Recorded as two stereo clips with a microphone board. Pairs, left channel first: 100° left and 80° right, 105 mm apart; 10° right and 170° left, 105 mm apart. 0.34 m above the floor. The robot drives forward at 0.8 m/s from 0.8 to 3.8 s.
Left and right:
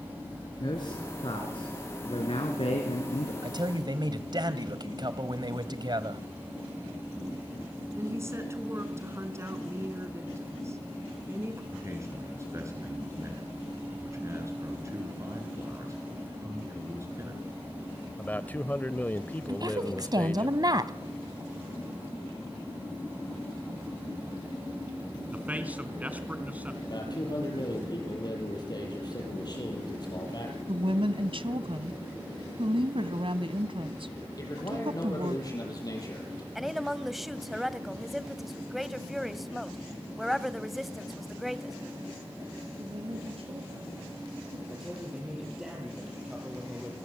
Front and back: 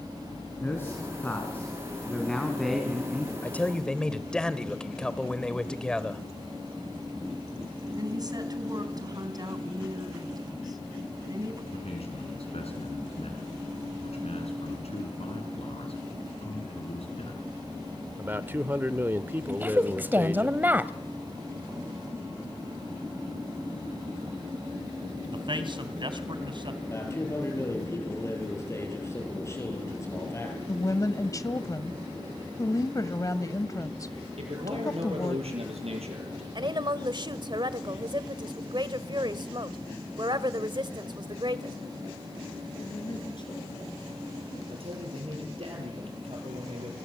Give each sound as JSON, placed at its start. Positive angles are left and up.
{"t": 0.6, "sound": "a man speaking", "azimuth_deg": 55, "distance_m": 4.5}
{"t": 3.4, "sound": "a man speaking", "azimuth_deg": -80, "distance_m": 1.9}
{"t": 8.0, "sound": "a woman speaking", "azimuth_deg": -140, "distance_m": 3.5}
{"t": 11.7, "sound": "a man speaking", "azimuth_deg": -20, "distance_m": 5.0}
{"t": 18.2, "sound": "a man speaking", "azimuth_deg": 135, "distance_m": 0.8}
{"t": 19.5, "sound": "a woman speaking", "azimuth_deg": -120, "distance_m": 1.6}
{"t": 25.3, "sound": "a man speaking", "azimuth_deg": -155, "distance_m": 3.0}
{"t": 26.8, "sound": "a man speaking", "azimuth_deg": 50, "distance_m": 8.0}
{"t": 30.7, "sound": "a woman speaking", "azimuth_deg": -65, "distance_m": 1.8}
{"t": 34.4, "sound": "a man speaking", "azimuth_deg": 150, "distance_m": 10.0}
{"t": 36.5, "sound": "a woman speaking", "azimuth_deg": -170, "distance_m": 1.5}
{"t": 42.8, "sound": "a woman speaking", "azimuth_deg": -55, "distance_m": 6.0}
{"t": 44.7, "sound": "a man speaking", "azimuth_deg": -165, "distance_m": 9.5}